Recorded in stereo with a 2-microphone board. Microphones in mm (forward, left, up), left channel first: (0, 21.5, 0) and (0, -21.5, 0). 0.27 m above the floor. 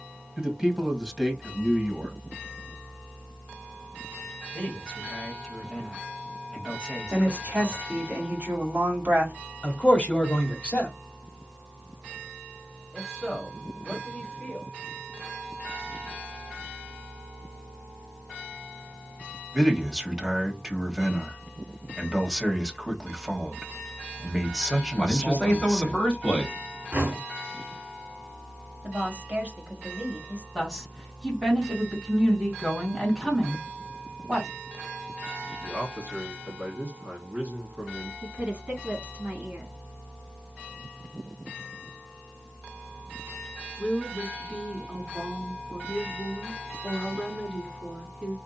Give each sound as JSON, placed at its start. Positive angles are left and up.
{"t": 0.4, "sound": "a man speaking", "side_deg": -20, "distance_m": 1.2}
{"t": 4.5, "sound": "a man speaking", "side_deg": 15, "distance_m": 1.9}
{"t": 7.1, "sound": "a woman speaking", "side_deg": -40, "distance_m": 1.4}
{"t": 9.6, "sound": "a man speaking", "side_deg": 30, "distance_m": 1.2}
{"t": 12.9, "sound": "a man speaking", "side_deg": 10, "distance_m": 1.6}
{"t": 19.5, "sound": "a man speaking", "side_deg": -20, "distance_m": 1.3}
{"t": 25.0, "sound": "a man speaking", "side_deg": 20, "distance_m": 1.9}
{"t": 26.9, "sound": "knocking", "side_deg": -50, "distance_m": 1.5}
{"t": 28.8, "sound": "a woman speaking", "side_deg": -35, "distance_m": 1.3}
{"t": 30.6, "sound": "a woman speaking", "side_deg": 0, "distance_m": 2.0}
{"t": 35.6, "sound": "a man speaking", "side_deg": -35, "distance_m": 2.5}
{"t": 38.2, "sound": "a woman speaking", "side_deg": -35, "distance_m": 2.0}
{"t": 43.8, "sound": "a woman speaking", "side_deg": -25, "distance_m": 3.0}